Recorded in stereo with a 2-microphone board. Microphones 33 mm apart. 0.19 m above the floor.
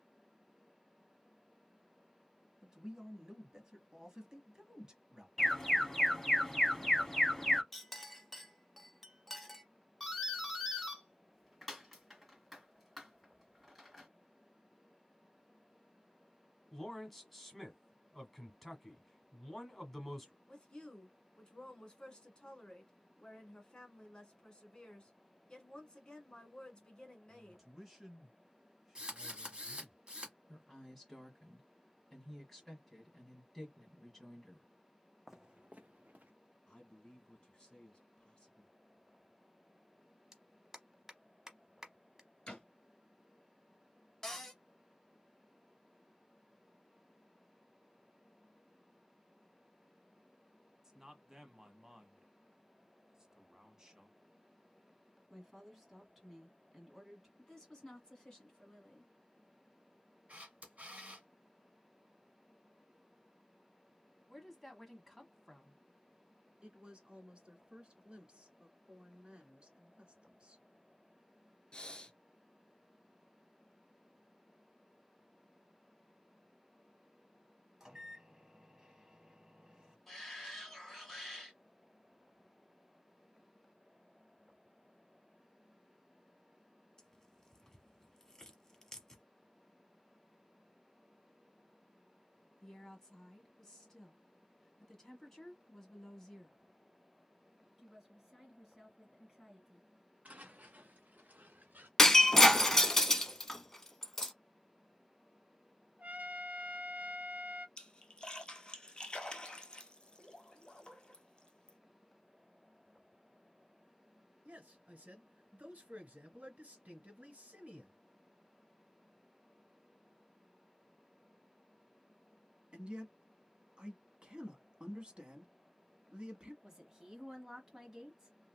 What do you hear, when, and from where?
2.6 s a man speaking: 20° right (ahead or behind), 1.2 m
5.4 s an alarm: 10° left (ahead or behind), 0.8 m
7.7 s a clink: centre (ahead or behind), 0.7 m
10.0 s a doorbell: 5° right (ahead or behind), 1.7 m
16.7 s a man speaking: 5° left (ahead or behind), 1.2 m
20.5 s a woman speaking: 30° left (ahead or behind), 1.5 m
27.3 s a man speaking: centre (ahead or behind), 2.5 m
28.9 s a drill: 25° right (ahead or behind), 1.5 m
30.5 s a woman speaking: centre (ahead or behind), 1.4 m
35.3 s footsteps: 5° right (ahead or behind), 0.6 m; by 36.3 s 70° right (ahead or behind), 1.4 m
36.7 s a man speaking: 30° left (ahead or behind), 1.9 m
40.3 s a clap: 15° right (ahead or behind), 0.8 m
42.5 s a door slam: 30° left (ahead or behind), 1.7 m
44.2 s a cupboard door: 15° left (ahead or behind), 0.7 m
50.8 s a man speaking: 15° right (ahead or behind), 1.0 m
55.3 s a woman speaking: 5° right (ahead or behind), 1.6 m
57.4 s a woman speaking: 25° left (ahead or behind), 2.0 m
60.3 s a camera shutter: 45° right (ahead or behind), 1.9 m
64.3 s a woman speaking: centre (ahead or behind), 1.1 m
66.6 s a woman speaking: 30° right (ahead or behind), 1.7 m
71.7 s breathing: 30° left (ahead or behind), 0.6 m
77.8 s a microwave: 15° right (ahead or behind), 0.8 m
80.1 s a shout: 10° left (ahead or behind), 1.9 m
87.0 s tearing paper: 15° left (ahead or behind), 1.0 m
92.6 s a woman speaking: 15° left (ahead or behind), 1.4 m
97.8 s a woman speaking: 5° right (ahead or behind), 2.5 m
100.2 s footsteps: 45° right (ahead or behind), 0.9 m; by 101.9 s 85° right, 1.4 m
102.0 s breaking glass: 15° left (ahead or behind), 0.6 m
106.0 s a trumpet: 60° right (ahead or behind), 0.7 m
107.8 s a splash: 30° left (ahead or behind), 0.8 m
114.5 s a man speaking: 50° right (ahead or behind), 1.9 m
122.7 s a man speaking: 35° right (ahead or behind), 1.2 m
126.6 s a woman speaking: 15° right (ahead or behind), 1.3 m